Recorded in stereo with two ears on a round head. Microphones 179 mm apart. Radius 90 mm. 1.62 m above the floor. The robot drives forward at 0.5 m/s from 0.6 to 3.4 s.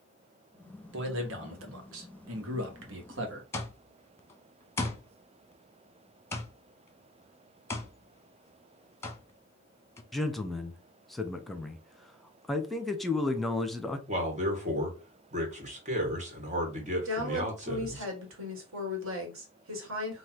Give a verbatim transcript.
The boy lived on with the monks and grew up to be a clever gentlemen, said Montgomery, I think that you will acknowledge that I... While, therefore, bricks are scarce and hard to get Down from the outset. Down went the pony's head between his forward legs, his hind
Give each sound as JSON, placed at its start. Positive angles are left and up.
{"t": 0.9, "sound": "a man speaking", "side_deg": -60, "distance_m": 1.5}
{"t": 3.5, "sound": "an alarm clock", "side_deg": 10, "distance_m": 0.8}
{"t": 10.1, "sound": "a man speaking", "side_deg": 0, "distance_m": 0.7}
{"t": 14.1, "sound": "a man speaking", "side_deg": -35, "distance_m": 1.8}
{"t": 17.1, "sound": "a woman speaking", "side_deg": -75, "distance_m": 1.9}